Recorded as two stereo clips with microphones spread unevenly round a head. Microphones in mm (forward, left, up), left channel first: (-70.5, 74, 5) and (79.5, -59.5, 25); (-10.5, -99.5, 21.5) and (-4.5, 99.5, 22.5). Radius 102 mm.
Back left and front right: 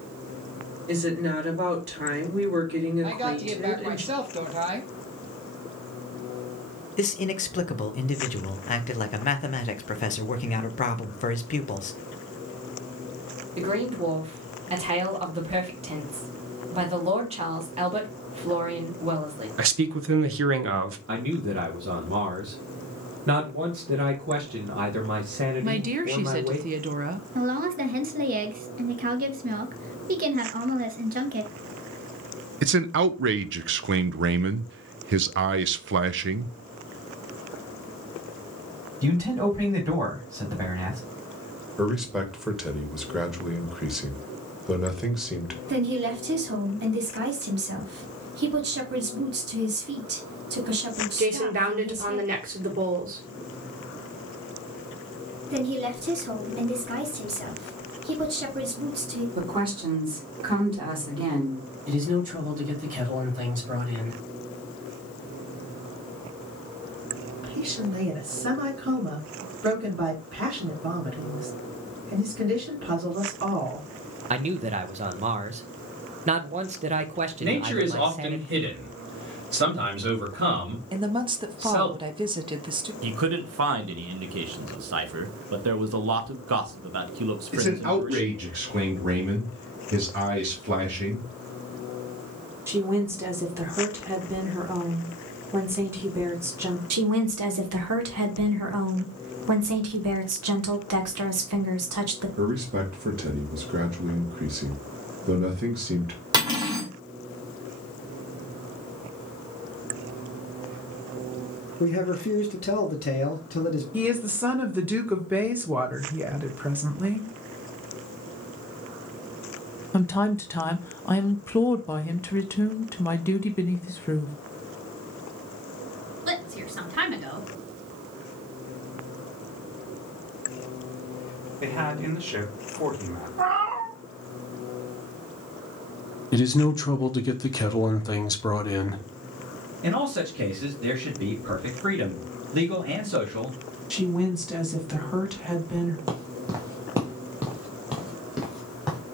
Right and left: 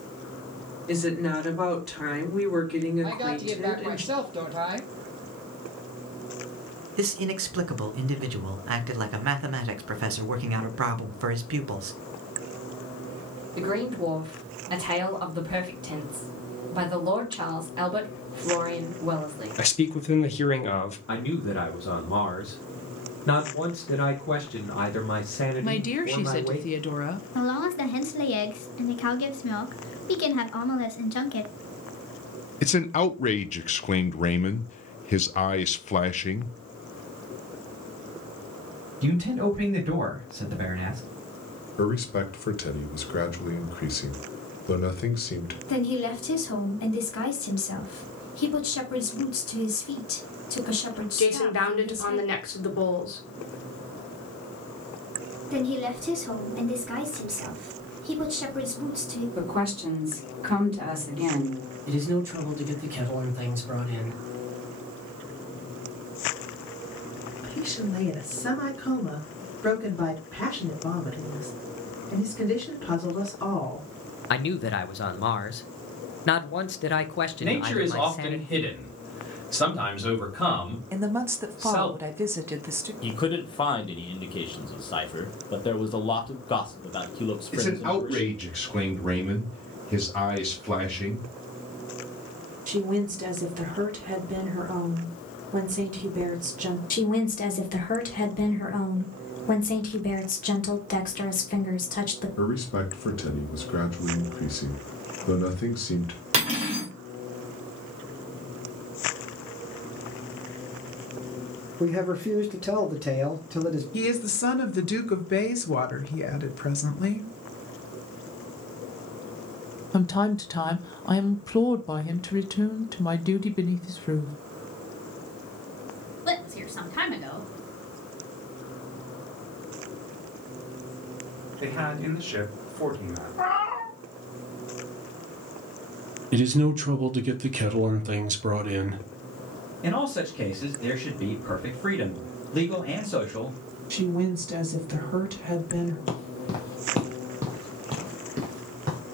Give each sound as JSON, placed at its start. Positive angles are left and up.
{"t": 0.9, "sound": "a woman speaking", "azimuth_deg": 0, "distance_m": 3.0}
{"t": 3.0, "sound": "a woman speaking", "azimuth_deg": 20, "distance_m": 1.2}
{"t": 7.0, "sound": "a man speaking", "azimuth_deg": 85, "distance_m": 0.8}
{"t": 13.6, "sound": "a woman speaking", "azimuth_deg": 20, "distance_m": 1.8}
{"t": 19.6, "sound": "a man speaking", "azimuth_deg": -40, "distance_m": 0.8}
{"t": 21.1, "sound": "a man speaking", "azimuth_deg": -70, "distance_m": 1.1}
{"t": 25.6, "sound": "a woman speaking", "azimuth_deg": -75, "distance_m": 0.6}
{"t": 27.4, "sound": "a woman speaking", "azimuth_deg": -95, "distance_m": 1.0}
{"t": 32.6, "sound": "a man speaking", "azimuth_deg": -50, "distance_m": 0.5}
{"t": 39.0, "sound": "a man speaking", "azimuth_deg": 30, "distance_m": 3.0}
{"t": 41.8, "sound": "a man speaking", "azimuth_deg": -130, "distance_m": 1.1}
{"t": 45.7, "sound": "a woman speaking", "azimuth_deg": -85, "distance_m": 1.8}
{"t": 51.2, "sound": "a woman speaking", "azimuth_deg": -95, "distance_m": 1.6}
{"t": 55.5, "sound": "a woman speaking", "azimuth_deg": 0, "distance_m": 3.5}
{"t": 59.4, "sound": "a woman speaking", "azimuth_deg": 25, "distance_m": 2.5}
{"t": 61.9, "sound": "a man speaking", "azimuth_deg": 10, "distance_m": 3.5}
{"t": 67.4, "sound": "a woman speaking", "azimuth_deg": -10, "distance_m": 3.0}
{"t": 74.3, "sound": "a man speaking", "azimuth_deg": -100, "distance_m": 0.7}
{"t": 77.4, "sound": "a man speaking", "azimuth_deg": -5, "distance_m": 3.0}
{"t": 80.9, "sound": "a woman speaking", "azimuth_deg": 15, "distance_m": 0.8}
{"t": 83.0, "sound": "a man speaking", "azimuth_deg": -25, "distance_m": 1.0}
{"t": 87.5, "sound": "a man speaking", "azimuth_deg": -5, "distance_m": 2.0}
{"t": 92.7, "sound": "a woman speaking", "azimuth_deg": 35, "distance_m": 1.4}
{"t": 96.9, "sound": "a woman speaking", "azimuth_deg": -40, "distance_m": 1.5}
{"t": 102.4, "sound": "a man speaking", "azimuth_deg": -90, "distance_m": 1.1}
{"t": 106.3, "sound": "cutlery clinking", "azimuth_deg": 30, "distance_m": 2.5}
{"t": 111.8, "sound": "a man speaking", "azimuth_deg": 175, "distance_m": 0.9}
{"t": 113.9, "sound": "a woman speaking", "azimuth_deg": -125, "distance_m": 1.0}
{"t": 119.9, "sound": "a woman speaking", "azimuth_deg": -155, "distance_m": 0.7}
{"t": 126.2, "sound": "a woman speaking", "azimuth_deg": -15, "distance_m": 2.5}
{"t": 131.6, "sound": "a man speaking", "azimuth_deg": 15, "distance_m": 2.5}
{"t": 133.4, "sound": "a cat meowing", "azimuth_deg": -60, "distance_m": 0.8}
{"t": 136.3, "sound": "a man speaking", "azimuth_deg": 90, "distance_m": 0.7}
{"t": 139.8, "sound": "a man speaking", "azimuth_deg": -5, "distance_m": 1.7}
{"t": 143.9, "sound": "a woman speaking", "azimuth_deg": 45, "distance_m": 2.0}
{"t": 146.1, "sound": "footsteps", "azimuth_deg": -90, "distance_m": 1.2}